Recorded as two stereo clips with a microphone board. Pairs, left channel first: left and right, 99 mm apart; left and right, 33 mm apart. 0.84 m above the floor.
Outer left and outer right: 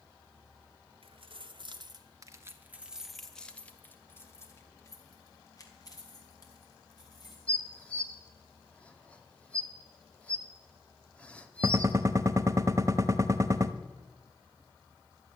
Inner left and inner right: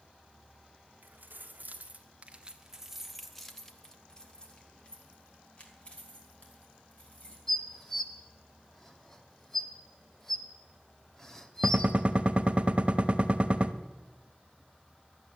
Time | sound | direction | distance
1.0 | keys jangling | 70° right (ahead or behind) | 1.2 m
7.5 | dishes clattering | 15° left (ahead or behind) | 1.0 m
11.6 | a gunshot | 35° right (ahead or behind) | 0.7 m